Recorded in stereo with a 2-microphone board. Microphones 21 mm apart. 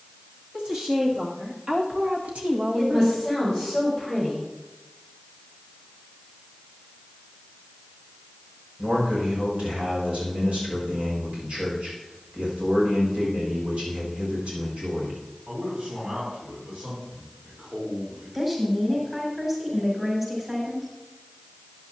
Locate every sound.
0.5 s a woman speaking: 30° right (ahead or behind), 3.5 m; by 3.8 s 50° right (ahead or behind), 2.5 m
2.8 s a woman speaking: 30° right (ahead or behind), 6 m
8.8 s a man speaking: 65° right (ahead or behind), 6 m
15.5 s a man speaking: 75° right (ahead or behind), 4 m
18.3 s a woman speaking: 25° right (ahead or behind), 5 m